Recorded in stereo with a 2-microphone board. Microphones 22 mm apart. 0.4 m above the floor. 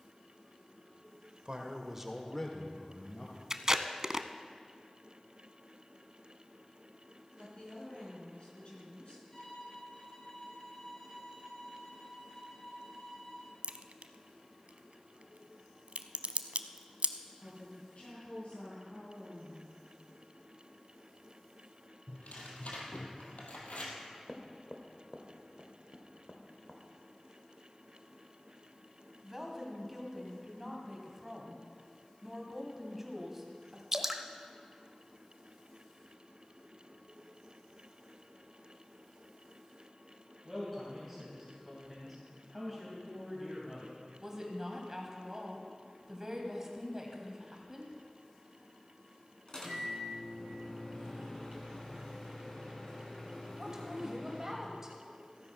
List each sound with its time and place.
1.4 s a man speaking: 45° right (ahead or behind), 1.4 m; by 3.4 s 55° left (ahead or behind), 1.9 m
3.5 s tape being pulled: 30° right (ahead or behind), 0.5 m
7.4 s a woman speaking: 55° left (ahead or behind), 4.5 m
9.3 s a violin: 40° left (ahead or behind), 5.5 m
13.6 s a crack: 80° right, 0.5 m
17.4 s a woman speaking: 70° left (ahead or behind), 4 m
22.1 s tearing paper: 85° left, 2.5 m
23.9 s knocking: 10° left (ahead or behind), 1.4 m
29.2 s a woman speaking: 15° right (ahead or behind), 2.5 m
33.9 s dripping: 20° right (ahead or behind), 0.8 m
40.5 s a man speaking: 15° left (ahead or behind), 3 m
44.2 s a woman speaking: 25° right (ahead or behind), 2.0 m
49.5 s a microwave: 35° left (ahead or behind), 2.5 m
53.5 s a woman speaking: 25° right (ahead or behind), 2.5 m